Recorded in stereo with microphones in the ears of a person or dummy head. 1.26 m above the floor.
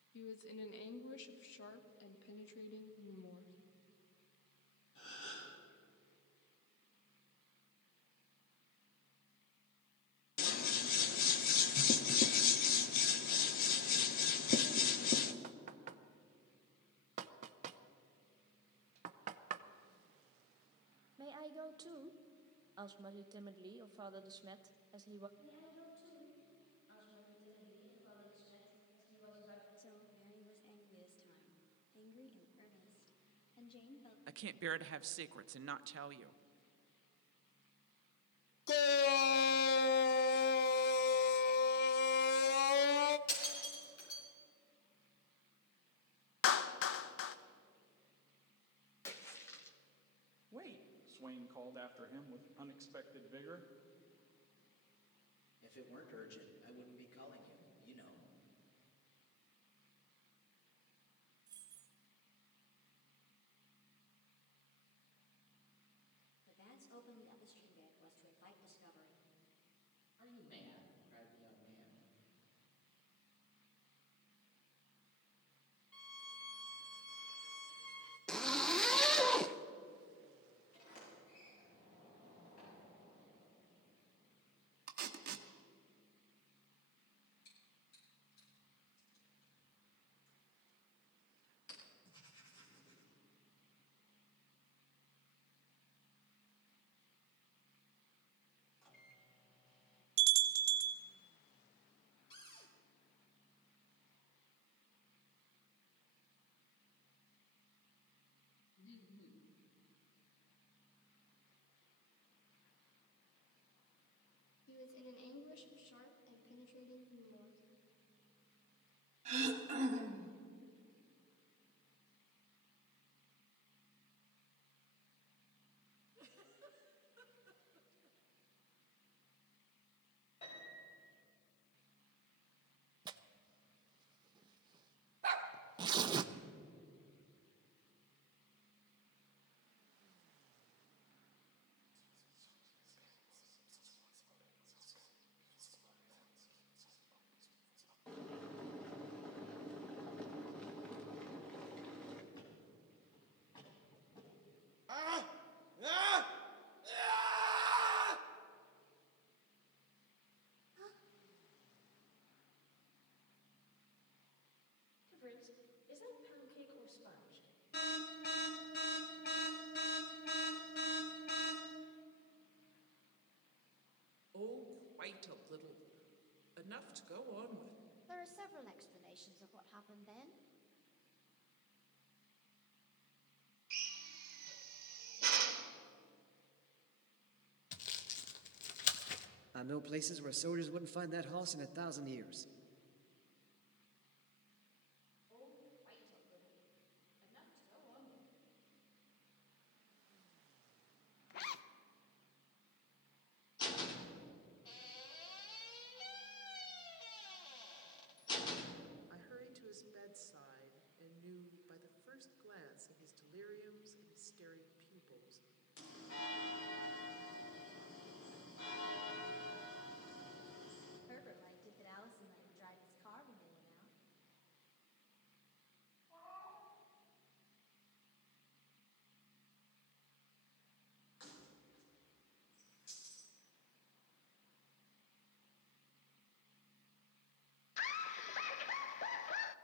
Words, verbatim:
He was in an anguish of sharp and penetrating remorse. May I go too? asked Marie timidly of Father De Smet as he was. May I go too? asked Marie timidly of Father De Smet as he was about. So Mary was angry this time, angry and earnest, and Jane felt. I can't bear to have secrets and not tell you. Wait, Swain called after him with unexpected vigor. If it weren't urgent, I wouldn't be calling him, you know. The vast opening of the stream bed was to invite discovery. Are you mad? cried the young man. He was in an anguish of sharp and penetrating remorse. Is that pancake or sponge? Oh, quite a little. Enough to go on with. There are several explanations of what happened then. I know places where soldiers wouldn't find that horse in a thousand years. Bedside and knew by the first glance of his deliriums and his staring pupils. Herbert might think that Allison might drive his car when they went out.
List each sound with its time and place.
0.1 s a woman speaking: 70° left (ahead or behind), 1.2 m
5.0 s a gasp: 75° left (ahead or behind), 4.5 m
10.4 s scissors: 50° left (ahead or behind), 0.8 m
15.4 s knocking: 45° right (ahead or behind), 0.6 m
21.2 s a woman speaking: 20° right (ahead or behind), 0.7 m
25.4 s a woman speaking: 70° left (ahead or behind), 7 m
29.8 s a woman speaking: 30° left (ahead or behind), 1.8 m
34.3 s a woman speaking: 70° right (ahead or behind), 0.5 m
38.7 s a shout: 60° left (ahead or behind), 0.6 m
43.3 s breaking glass: 60° left (ahead or behind), 5.5 m
46.4 s a clap: 70° left (ahead or behind), 0.6 m
49.0 s a splash: 15° left (ahead or behind), 1.4 m
50.5 s a man speaking: 15° right (ahead or behind), 1.0 m
55.6 s a man speaking: 65° left (ahead or behind), 4 m
61.5 s keys jangling: 25° right (ahead or behind), 0.6 m
66.5 s a woman speaking: 55° left (ahead or behind), 2.5 m
70.2 s a man speaking: 55° left (ahead or behind), 6 m
75.9 s a violin: 5° left (ahead or behind), 1.3 m
78.3 s a zipper: centre (ahead or behind), 0.6 m
80.7 s a sliding door: 55° left (ahead or behind), 7.5 m
84.9 s tape being pulled: 50° right (ahead or behind), 0.9 m
87.5 s chewing: 70° left (ahead or behind), 7.5 m
92.0 s writing: 30° left (ahead or behind), 3.5 m
98.8 s a microwave: centre (ahead or behind), 2.5 m
100.2 s a bell: 65° right (ahead or behind), 1.3 m
102.3 s a cupboard door: 30° left (ahead or behind), 4 m
108.8 s laughter: 80° left, 2 m
114.7 s a woman speaking: 80° left, 2 m
119.2 s throat clearing: 45° right (ahead or behind), 1.5 m
126.2 s a giggle: 20° right (ahead or behind), 2.5 m
130.4 s a piano: 40° left (ahead or behind), 5 m
133.1 s tearing paper: 30° right (ahead or behind), 0.6 m
135.2 s a dog barking: 55° right (ahead or behind), 1.3 m
141.9 s whispering: 15° right (ahead or behind), 1.1 m
148.1 s boiling: 10° left (ahead or behind), 1.5 m
152.3 s a thud: 25° left (ahead or behind), 3.5 m
154.9 s a scream: 20° right (ahead or behind), 0.6 m
160.8 s a gasp: 55° right (ahead or behind), 1.1 m
165.1 s a woman speaking: 65° left (ahead or behind), 4.5 m
167.7 s an alarm: 55° left (ahead or behind), 2 m
174.3 s a woman speaking: 70° right (ahead or behind), 1.3 m
178.1 s a woman speaking: centre (ahead or behind), 0.9 m
183.7 s a drill: 50° right (ahead or behind), 1.1 m
187.7 s sawing: 40° left (ahead or behind), 0.7 m
189.5 s a man speaking: 50° right (ahead or behind), 0.5 m
195.3 s a woman speaking: 35° left (ahead or behind), 7 m
201.3 s a zipper: 60° left (ahead or behind), 0.6 m
203.6 s a door slam: 25° left (ahead or behind), 2 m
209.1 s a woman speaking: 70° right (ahead or behind), 1.0 m
215.8 s a bell: 75° left (ahead or behind), 4 m
221.1 s a woman speaking: 20° left (ahead or behind), 1.7 m
226.1 s a cat meowing: 15° left (ahead or behind), 5 m
231.2 s keys jangling: 65° left (ahead or behind), 4.5 m
237.8 s laughter: 45° left (ahead or behind), 0.6 m